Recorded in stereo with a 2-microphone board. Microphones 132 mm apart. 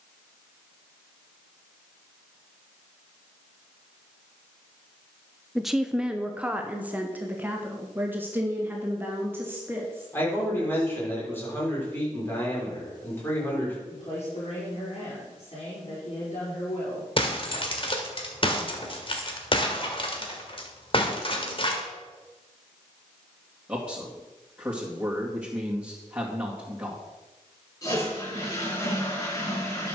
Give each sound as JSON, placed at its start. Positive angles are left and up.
{"t": 5.5, "sound": "a woman speaking", "side_deg": 0, "distance_m": 0.6}
{"t": 10.1, "sound": "a man speaking", "side_deg": 15, "distance_m": 6.5}
{"t": 13.9, "sound": "a man speaking", "side_deg": 50, "distance_m": 5.0}
{"t": 17.2, "sound": "breaking glass", "side_deg": 40, "distance_m": 1.7}
{"t": 23.7, "sound": "a man speaking", "side_deg": -15, "distance_m": 2.0}
{"t": 27.8, "sound": "a toilet flushing", "side_deg": 25, "distance_m": 6.5}